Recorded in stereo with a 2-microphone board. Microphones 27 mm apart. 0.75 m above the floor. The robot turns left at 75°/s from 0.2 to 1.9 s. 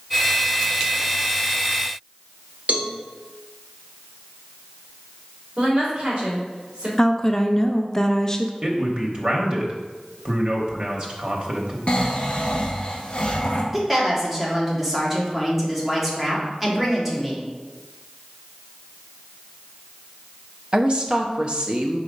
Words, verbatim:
Well, I must catch him. So how could I know that I should... It would be drowned, Bruno pronounced confidently. Pick that up, said Chauvelin to the sergeant, pointing to this white scrap, and bring it to me. Aristocracy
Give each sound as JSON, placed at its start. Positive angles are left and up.
{"t": 2.7, "sound": "a cowbell", "side_deg": -65, "distance_m": 0.8}
{"t": 5.6, "sound": "a woman speaking", "side_deg": -45, "distance_m": 3.0}
{"t": 7.0, "sound": "a woman speaking", "side_deg": 25, "distance_m": 0.6}
{"t": 8.6, "sound": "a man speaking", "side_deg": -35, "distance_m": 0.9}
{"t": 11.9, "sound": "snoring", "side_deg": 45, "distance_m": 1.0}
{"t": 13.7, "sound": "a woman speaking", "side_deg": -5, "distance_m": 1.8}
{"t": 20.7, "sound": "a woman speaking", "side_deg": -40, "distance_m": 0.8}